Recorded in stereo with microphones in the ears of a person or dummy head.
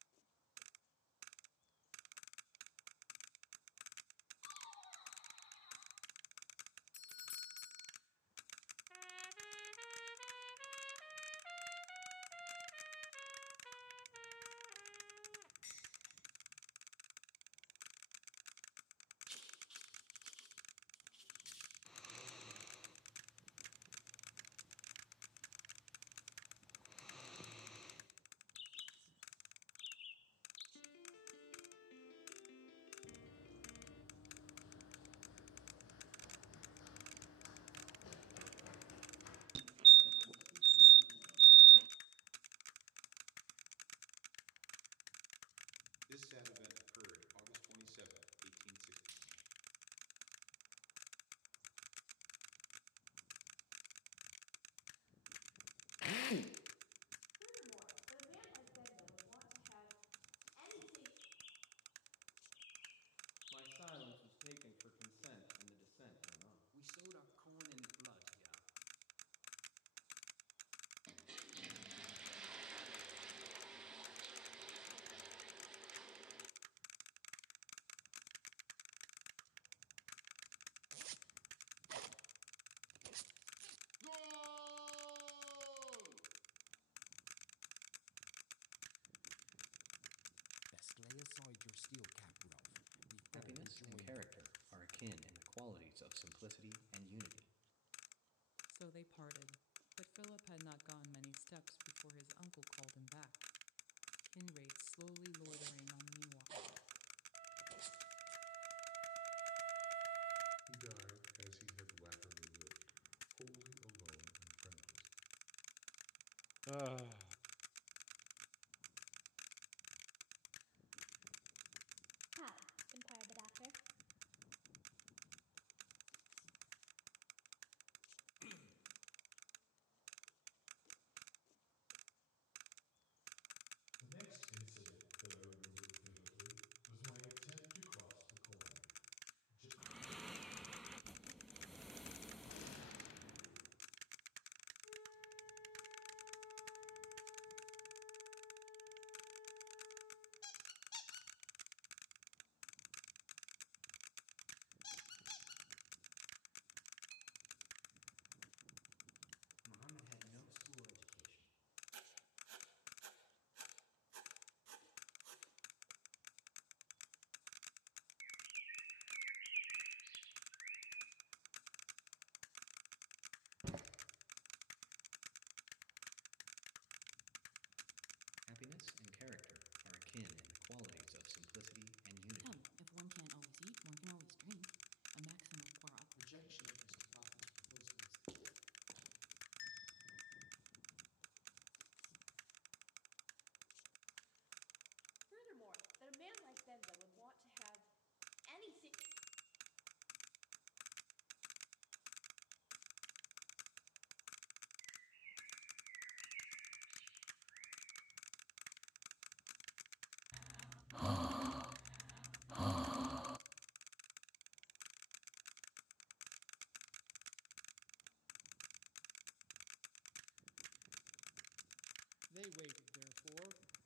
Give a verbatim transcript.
This sad event occurred August twenty-seventh, eighteen sixty. Furthermore, the man has said they would want to have anything. My silence was taken for consent, and the dissent went on. We sowed our corn in blood here. Lay aside your steel cap, Ralph. Happiness and character are akin in the qualities of simplicity and unity. So they parted, but Philip had not gone many steps before his uncle called him back. Kinraid slowly loitering on Meanwhile. He died as he had latterly lived, wholly alone and friendless. Ah. Inquired the doctor. The next incident that I remember vividly was my attempt to cross the corn. Just Muhammad had no school education. Happiness and character are akin in the qualities of simplicity and unity. Come, if one can't always eat, one can always drink. A maxim of Quran. Rejection of Mister Prophet's proposals. Furthermore, that a man like Benza would want to have anything. They waited, therefore,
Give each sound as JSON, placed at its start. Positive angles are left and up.
{"t": 4.4, "sound": "laughter", "side_deg": 25, "distance_m": 6.0}
{"t": 6.9, "sound": "a doorbell", "side_deg": 25, "distance_m": 1.1}
{"t": 8.9, "sound": "a trumpet", "side_deg": 0, "distance_m": 1.1}
{"t": 15.6, "sound": "dishes clattering", "side_deg": 30, "distance_m": 7.5}
{"t": 19.3, "sound": "writing", "side_deg": -10, "distance_m": 4.0}
{"t": 21.9, "sound": "snoring", "side_deg": 0, "distance_m": 1.9}
{"t": 28.6, "sound": "a bird", "side_deg": 25, "distance_m": 1.2}
{"t": 30.8, "sound": "a piano", "side_deg": 55, "distance_m": 2.0}
{"t": 33.0, "sound": "running footsteps", "side_deg": 50, "distance_m": 2.5}
{"t": 39.5, "sound": "a fire alarm", "side_deg": -30, "distance_m": 0.7}
{"t": 46.1, "sound": "a man speaking", "side_deg": -70, "distance_m": 5.0}
{"t": 49.1, "sound": "frying", "side_deg": -15, "distance_m": 1.2}
{"t": 56.0, "sound": "a drill", "side_deg": 35, "distance_m": 1.0}
{"t": 57.4, "sound": "a woman speaking", "side_deg": 75, "distance_m": 6.5}
{"t": 61.2, "sound": "a bird", "side_deg": 55, "distance_m": 8.0}
{"t": 63.5, "sound": "a man speaking", "side_deg": 25, "distance_m": 3.0}
{"t": 66.7, "sound": "a man speaking", "side_deg": -80, "distance_m": 3.5}
{"t": 71.1, "sound": "a toilet flushing", "side_deg": -5, "distance_m": 1.2}
{"t": 80.9, "sound": "a zipper", "side_deg": -65, "distance_m": 0.8}
{"t": 84.0, "sound": "a shout", "side_deg": -50, "distance_m": 3.0}
{"t": 90.7, "sound": "a man speaking", "side_deg": 65, "distance_m": 0.9}
{"t": 93.3, "sound": "a man speaking", "side_deg": -25, "distance_m": 2.5}
{"t": 98.7, "sound": "a woman speaking", "side_deg": 55, "distance_m": 1.1}
{"t": 105.5, "sound": "a zipper", "side_deg": -35, "distance_m": 2.0}
{"t": 107.3, "sound": "a flute", "side_deg": -35, "distance_m": 1.0}
{"t": 110.7, "sound": "a man speaking", "side_deg": 0, "distance_m": 6.0}
{"t": 116.7, "sound": "laughter", "side_deg": 0, "distance_m": 0.8}
{"t": 122.4, "sound": "a woman speaking", "side_deg": -20, "distance_m": 1.6}
{"t": 128.4, "sound": "throat clearing", "side_deg": 30, "distance_m": 1.6}
{"t": 134.0, "sound": "a man speaking", "side_deg": 55, "distance_m": 9.0}
{"t": 139.8, "sound": "breathing", "side_deg": 0, "distance_m": 1.3}
{"t": 142.4, "sound": "a gunshot", "side_deg": 65, "distance_m": 6.0}
{"t": 144.8, "sound": "a flute", "side_deg": 75, "distance_m": 9.5}
{"t": 150.4, "sound": "a squeak", "side_deg": 25, "distance_m": 2.0}
{"t": 157.1, "sound": "a clink", "side_deg": -60, "distance_m": 5.5}
{"t": 159.6, "sound": "a man speaking", "side_deg": 50, "distance_m": 9.5}
{"t": 161.9, "sound": "writing", "side_deg": -70, "distance_m": 2.5}
{"t": 168.2, "sound": "a bird", "side_deg": -15, "distance_m": 1.2}
{"t": 173.6, "sound": "a door slam", "side_deg": -15, "distance_m": 0.9}
{"t": 178.5, "sound": "a man speaking", "side_deg": -55, "distance_m": 3.0}
{"t": 182.4, "sound": "a woman speaking", "side_deg": -70, "distance_m": 1.9}
{"t": 186.2, "sound": "a man speaking", "side_deg": 85, "distance_m": 5.0}
{"t": 188.3, "sound": "footsteps", "side_deg": -5, "distance_m": 2.5}
{"t": 189.6, "sound": "a bell", "side_deg": 45, "distance_m": 1.5}
{"t": 195.3, "sound": "a woman speaking", "side_deg": -5, "distance_m": 4.0}
{"t": 199.0, "sound": "a bicycle bell", "side_deg": -70, "distance_m": 2.5}
{"t": 204.8, "sound": "a bird", "side_deg": -75, "distance_m": 6.0}
{"t": 210.3, "sound": "breathing", "side_deg": -5, "distance_m": 0.5}
{"t": 222.3, "sound": "a man speaking", "side_deg": -30, "distance_m": 1.2}